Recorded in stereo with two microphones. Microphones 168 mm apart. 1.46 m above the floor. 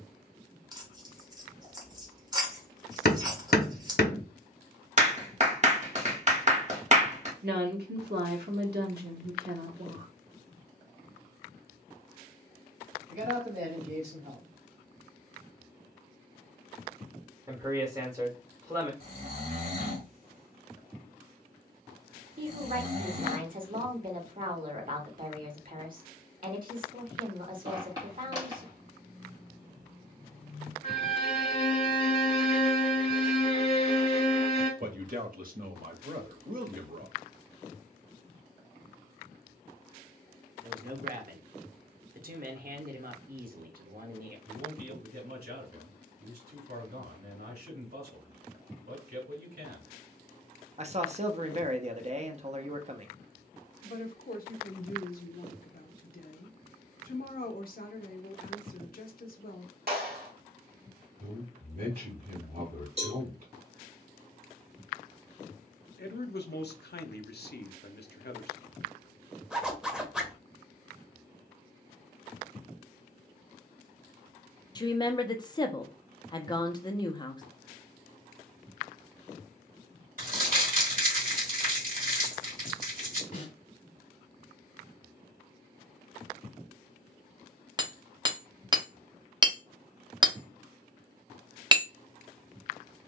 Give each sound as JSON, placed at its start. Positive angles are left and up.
{"t": 0.7, "sound": "tearing paper", "side_deg": -25, "distance_m": 0.9}
{"t": 3.0, "sound": "hammering", "side_deg": 75, "distance_m": 0.6}
{"t": 5.0, "sound": "a clap", "side_deg": -45, "distance_m": 0.9}
{"t": 7.4, "sound": "a woman speaking", "side_deg": -75, "distance_m": 0.8}
{"t": 13.1, "sound": "a man speaking", "side_deg": -75, "distance_m": 1.8}
{"t": 17.5, "sound": "a man speaking", "side_deg": -20, "distance_m": 1.0}
{"t": 19.0, "sound": "snoring", "side_deg": -55, "distance_m": 1.5}
{"t": 22.4, "sound": "a woman speaking", "side_deg": -55, "distance_m": 1.3}
{"t": 27.6, "sound": "a squeak", "side_deg": -25, "distance_m": 1.8}
{"t": 30.8, "sound": "a violin", "side_deg": 40, "distance_m": 1.1}
{"t": 34.8, "sound": "a man speaking", "side_deg": -60, "distance_m": 0.8}
{"t": 40.6, "sound": "a man speaking", "side_deg": -60, "distance_m": 0.7}
{"t": 44.5, "sound": "a man speaking", "side_deg": -75, "distance_m": 1.7}
{"t": 50.8, "sound": "a man speaking", "side_deg": -40, "distance_m": 0.5}
{"t": 53.8, "sound": "a woman speaking", "side_deg": 60, "distance_m": 0.7}
{"t": 59.9, "sound": "a clap", "side_deg": -70, "distance_m": 1.3}
{"t": 61.2, "sound": "a man speaking", "side_deg": -50, "distance_m": 1.3}
{"t": 63.0, "sound": "a cowbell", "side_deg": -40, "distance_m": 1.5}
{"t": 66.0, "sound": "a man speaking", "side_deg": 75, "distance_m": 0.5}
{"t": 69.5, "sound": "a zipper", "side_deg": -5, "distance_m": 0.6}
{"t": 74.8, "sound": "a woman speaking", "side_deg": 25, "distance_m": 0.5}
{"t": 80.2, "sound": "crumpling", "side_deg": -55, "distance_m": 1.9}
{"t": 83.3, "sound": "a snare drum", "side_deg": 45, "distance_m": 1.7}
{"t": 87.8, "sound": "hammering", "side_deg": -25, "distance_m": 0.5}